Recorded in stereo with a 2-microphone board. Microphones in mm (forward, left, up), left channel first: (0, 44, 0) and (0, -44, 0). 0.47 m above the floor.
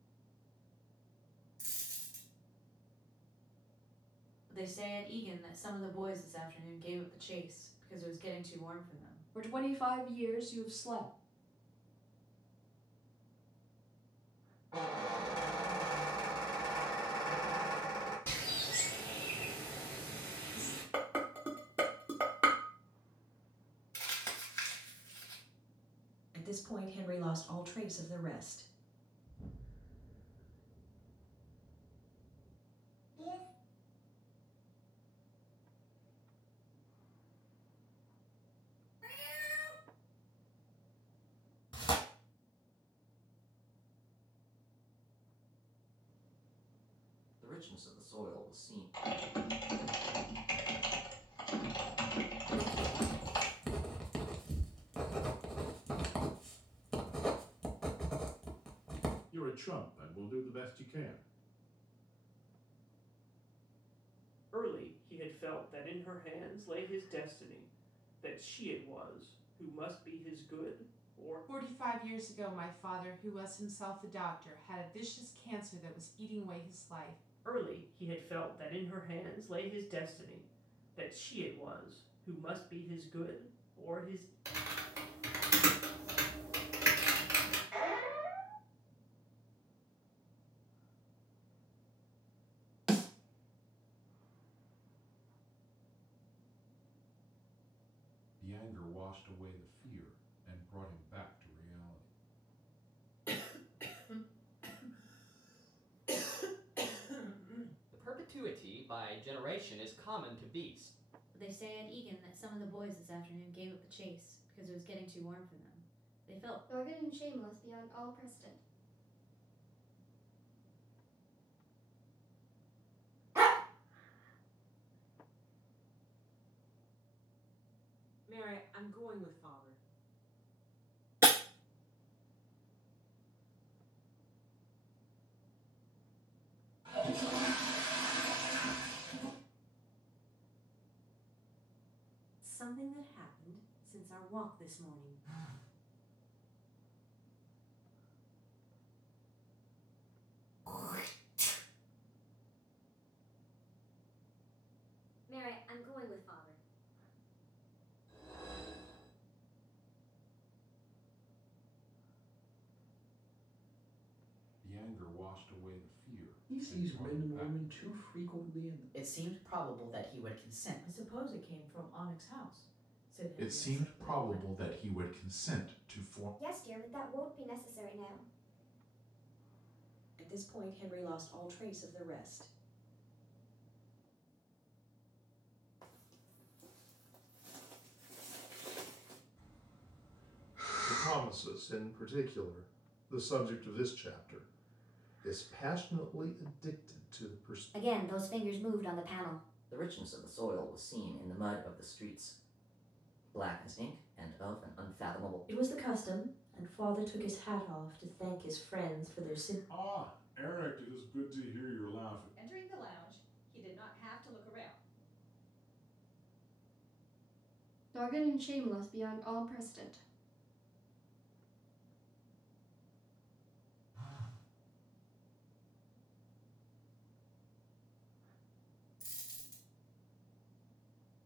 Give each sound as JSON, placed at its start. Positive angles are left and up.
{"t": 1.6, "sound": "a dropped coin", "side_deg": -40, "distance_m": 0.8}
{"t": 4.5, "sound": "a woman speaking", "side_deg": 5, "distance_m": 1.8}
{"t": 9.3, "sound": "a woman speaking", "side_deg": 0, "distance_m": 0.9}
{"t": 14.7, "sound": "a squeak", "side_deg": -50, "distance_m": 1.5}
{"t": 18.3, "sound": "a bird", "side_deg": 25, "distance_m": 1.0}
{"t": 20.9, "sound": "dishes clattering", "side_deg": -20, "distance_m": 0.6}
{"t": 23.9, "sound": "crumpling", "side_deg": 30, "distance_m": 1.1}
{"t": 26.3, "sound": "a woman speaking", "side_deg": -15, "distance_m": 1.1}
{"t": 29.3, "sound": "an explosion", "side_deg": 55, "distance_m": 0.9}
{"t": 33.2, "sound": "a child speaking", "side_deg": 5, "distance_m": 1.1}
{"t": 39.0, "sound": "a cat meowing", "side_deg": 30, "distance_m": 1.3}
{"t": 41.7, "sound": "tearing paper", "side_deg": 60, "distance_m": 0.9}
{"t": 47.4, "sound": "a man speaking", "side_deg": -40, "distance_m": 1.6}
{"t": 48.9, "sound": "typing on a keyboard", "side_deg": 50, "distance_m": 0.6}
{"t": 52.5, "sound": "writing", "side_deg": 5, "distance_m": 0.6}
{"t": 59.3, "sound": "a man speaking", "side_deg": 20, "distance_m": 1.7}
{"t": 64.5, "sound": "a man speaking", "side_deg": 20, "distance_m": 1.1}
{"t": 71.5, "sound": "a woman speaking", "side_deg": 5, "distance_m": 1.0}
{"t": 77.5, "sound": "a man speaking", "side_deg": 15, "distance_m": 0.9}
{"t": 84.5, "sound": "typing on a keyboard", "side_deg": -35, "distance_m": 0.7}
{"t": 87.7, "sound": "a squeak", "side_deg": -10, "distance_m": 0.5}
{"t": 92.9, "sound": "a snare drum", "side_deg": -5, "distance_m": 0.8}
{"t": 98.4, "sound": "a man speaking", "side_deg": -5, "distance_m": 1.9}
{"t": 103.3, "sound": "a cough", "side_deg": 20, "distance_m": 1.0}
{"t": 107.9, "sound": "a man speaking", "side_deg": -45, "distance_m": 1.3}
{"t": 111.3, "sound": "a woman speaking", "side_deg": -15, "distance_m": 0.7}
{"t": 116.7, "sound": "a woman speaking", "side_deg": 20, "distance_m": 1.1}
{"t": 123.3, "sound": "a dog barking", "side_deg": -30, "distance_m": 1.4}
{"t": 128.3, "sound": "a woman speaking", "side_deg": -15, "distance_m": 1.7}
{"t": 131.2, "sound": "breaking glass", "side_deg": -25, "distance_m": 1.1}
{"t": 136.8, "sound": "a toilet flushing", "side_deg": -65, "distance_m": 1.1}
{"t": 142.4, "sound": "a woman speaking", "side_deg": -20, "distance_m": 0.9}
{"t": 145.2, "sound": "a phone buzzing", "side_deg": 5, "distance_m": 1.6}
{"t": 150.7, "sound": "throat clearing", "side_deg": 35, "distance_m": 0.6}
{"t": 155.3, "sound": "a woman speaking", "side_deg": 30, "distance_m": 0.9}
{"t": 158.1, "sound": "a whoosh", "side_deg": 35, "distance_m": 0.8}
{"t": 164.6, "sound": "a man speaking", "side_deg": -20, "distance_m": 1.3}
{"t": 166.5, "sound": "a man speaking", "side_deg": -25, "distance_m": 1.4}
{"t": 168.9, "sound": "a man speaking", "side_deg": -35, "distance_m": 1.3}
{"t": 170.8, "sound": "a woman speaking", "side_deg": 0, "distance_m": 1.5}
{"t": 173.4, "sound": "a man speaking", "side_deg": 0, "distance_m": 1.5}
{"t": 176.4, "sound": "a woman speaking", "side_deg": 5, "distance_m": 1.5}
{"t": 180.2, "sound": "a woman speaking", "side_deg": -35, "distance_m": 1.0}
{"t": 185.8, "sound": "footsteps", "side_deg": 45, "distance_m": 0.8}
{"t": 189.4, "sound": "breathing", "side_deg": 20, "distance_m": 1.1}
{"t": 190.9, "sound": "a man speaking", "side_deg": 30, "distance_m": 1.5}
{"t": 197.7, "sound": "a woman speaking", "side_deg": -20, "distance_m": 0.8}
{"t": 199.7, "sound": "a man speaking", "side_deg": 15, "distance_m": 1.4}
{"t": 205.5, "sound": "a woman speaking", "side_deg": -25, "distance_m": 1.8}
{"t": 209.7, "sound": "a man speaking", "side_deg": 40, "distance_m": 1.3}
{"t": 212.4, "sound": "a woman speaking", "side_deg": 20, "distance_m": 0.9}
{"t": 217.9, "sound": "a woman speaking", "side_deg": -5, "distance_m": 0.7}
{"t": 223.9, "sound": "a phone buzzing", "side_deg": -10, "distance_m": 1.8}
{"t": 229.0, "sound": "a dropped coin", "side_deg": 40, "distance_m": 0.5}